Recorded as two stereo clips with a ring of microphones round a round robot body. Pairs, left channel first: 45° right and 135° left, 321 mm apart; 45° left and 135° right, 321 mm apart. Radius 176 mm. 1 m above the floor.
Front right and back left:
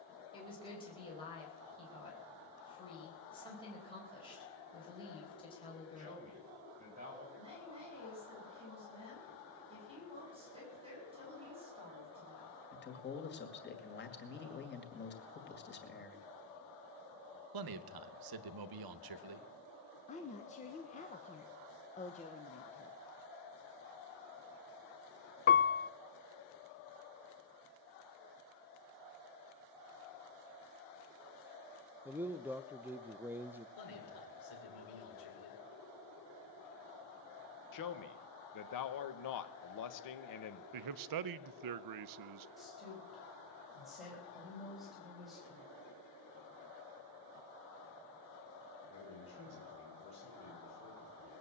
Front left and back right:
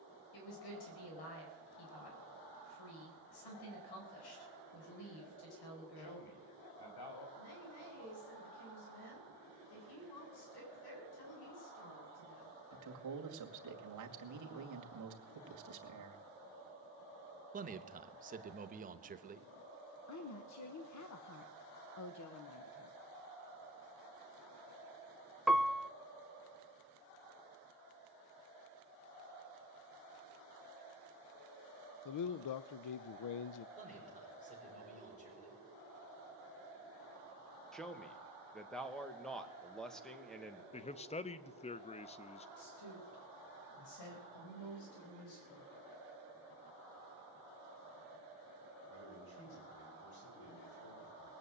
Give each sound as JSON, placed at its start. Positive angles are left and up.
{"t": 0.3, "sound": "a woman speaking", "azimuth_deg": 30, "distance_m": 4.5}
{"t": 6.0, "sound": "a man speaking", "azimuth_deg": 65, "distance_m": 6.5}
{"t": 7.4, "sound": "a woman speaking", "azimuth_deg": 60, "distance_m": 8.0}
{"t": 12.7, "sound": "a man speaking", "azimuth_deg": -105, "distance_m": 2.0}
{"t": 17.5, "sound": "a man speaking", "azimuth_deg": 160, "distance_m": 0.9}
{"t": 20.1, "sound": "a woman speaking", "azimuth_deg": 20, "distance_m": 1.1}
{"t": 25.5, "sound": "a piano", "azimuth_deg": -45, "distance_m": 0.5}
{"t": 32.0, "sound": "a man speaking", "azimuth_deg": 50, "distance_m": 0.5}
{"t": 33.8, "sound": "a man speaking", "azimuth_deg": -25, "distance_m": 5.0}
{"t": 37.7, "sound": "a man speaking", "azimuth_deg": -45, "distance_m": 1.3}
{"t": 40.7, "sound": "a man speaking", "azimuth_deg": 115, "distance_m": 0.6}
{"t": 42.6, "sound": "a woman speaking", "azimuth_deg": 45, "distance_m": 4.5}
{"t": 48.9, "sound": "a man speaking", "azimuth_deg": 30, "distance_m": 9.5}